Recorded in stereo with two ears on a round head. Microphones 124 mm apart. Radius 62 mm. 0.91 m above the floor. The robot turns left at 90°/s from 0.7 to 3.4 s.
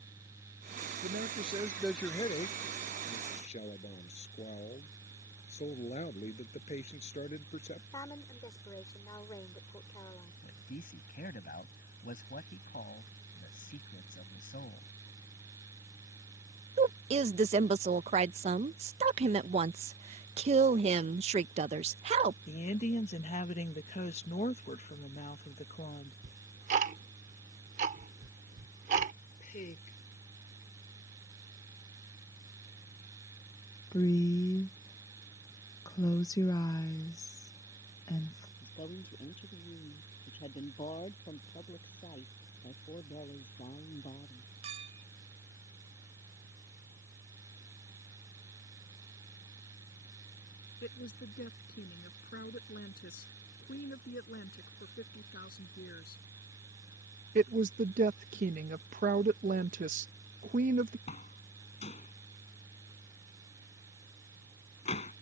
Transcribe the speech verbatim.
The doctor says, does your headache? Mister Shalabon squalled so loudly that the patient started percepting. Famine and desperation now reigned at Port Caroline. What D C cared about was what he called the secrets of the soul. Who is this imbecile? Cried some. Stop him at once. Kill him, shrieked others. Help! The Indians inhabiting the coast northward from the mouth of the Clonde. Pig. Breathe. Close your eyes. And going to enter the room, which had been barred from public sight by Four Belly's dying body. It was the death teeming of proud Atlantis, queen of the Atlantic for fifty thousand years. It was the death keening of proud Atlantis, queen of the...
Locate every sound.
1.0 s a man speaking: 100° right; by 7.8 s 45° left
7.9 s a woman speaking: 25° left (ahead or behind)
10.4 s a man speaking: 65° left (ahead or behind)
16.8 s a woman speaking: 45° right (ahead or behind)
22.5 s a woman speaking: 50° left (ahead or behind)
26.2 s ticking: 60° right (ahead or behind)
29.4 s a woman speaking: 55° left (ahead or behind)
33.9 s a woman speaking: 25° left (ahead or behind)
38.6 s a woman speaking: 40° left (ahead or behind)
44.6 s a clink: 45° right (ahead or behind)
50.8 s a woman speaking: 80° left
57.4 s a woman speaking: 55° right (ahead or behind)
61.1 s a door slam: 45° left (ahead or behind)